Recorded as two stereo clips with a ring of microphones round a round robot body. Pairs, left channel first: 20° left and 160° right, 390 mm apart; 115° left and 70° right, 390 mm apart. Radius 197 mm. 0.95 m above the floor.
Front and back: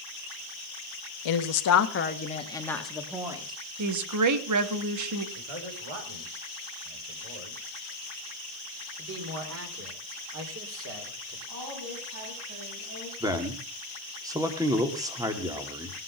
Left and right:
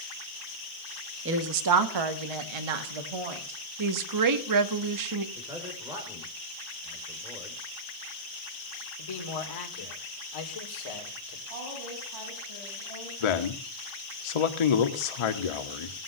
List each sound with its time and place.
1.2 s a woman speaking: 10° right, 1.5 m; by 3.6 s 80° right, 2.5 m
3.8 s a woman speaking: 110° right, 1.4 m
5.3 s a man speaking: 150° right, 4.5 m
9.0 s a man speaking: 145° left, 3.5 m
11.5 s a woman speaking: 110° right, 7 m
13.2 s a man speaking: 120° left, 1.9 m